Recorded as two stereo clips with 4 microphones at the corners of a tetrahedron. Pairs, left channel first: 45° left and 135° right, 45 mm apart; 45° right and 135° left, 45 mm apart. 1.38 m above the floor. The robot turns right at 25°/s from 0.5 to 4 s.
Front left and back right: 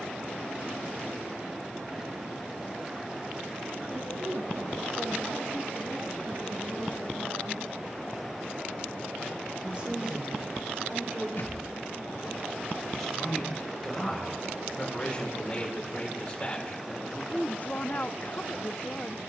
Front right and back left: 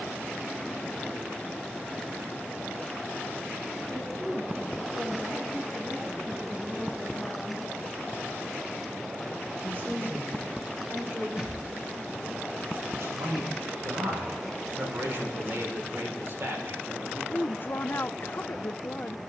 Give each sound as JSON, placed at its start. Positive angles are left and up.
{"t": 3.9, "sound": "a woman speaking", "azimuth_deg": 165, "distance_m": 9.0}
{"t": 9.6, "sound": "a woman speaking", "azimuth_deg": 170, "distance_m": 5.5}
{"t": 11.4, "sound": "a thud", "azimuth_deg": 60, "distance_m": 3.5}
{"t": 13.0, "sound": "a man speaking", "azimuth_deg": 130, "distance_m": 5.0}
{"t": 14.7, "sound": "a man speaking", "azimuth_deg": 110, "distance_m": 5.5}
{"t": 17.3, "sound": "a woman speaking", "azimuth_deg": -5, "distance_m": 0.5}